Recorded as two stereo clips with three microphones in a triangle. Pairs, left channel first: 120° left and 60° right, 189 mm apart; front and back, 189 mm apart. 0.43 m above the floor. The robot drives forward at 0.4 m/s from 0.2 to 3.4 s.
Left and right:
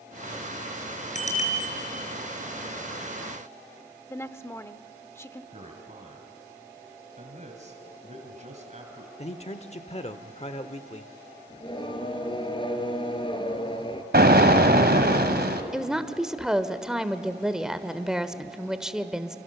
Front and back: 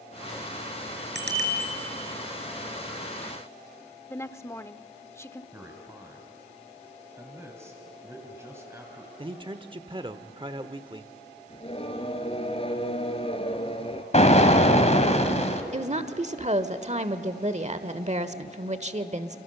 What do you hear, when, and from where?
1.1 s a bicycle bell: 170° left, 4.5 m
4.1 s a woman speaking: 60° left, 0.8 m
5.5 s a man speaking: 105° right, 2.5 m
9.2 s a man speaking: 135° left, 0.9 m
11.5 s singing: 60° left, 1.8 m
14.1 s an explosion: 45° right, 2 m
15.7 s a woman speaking: 145° right, 1.1 m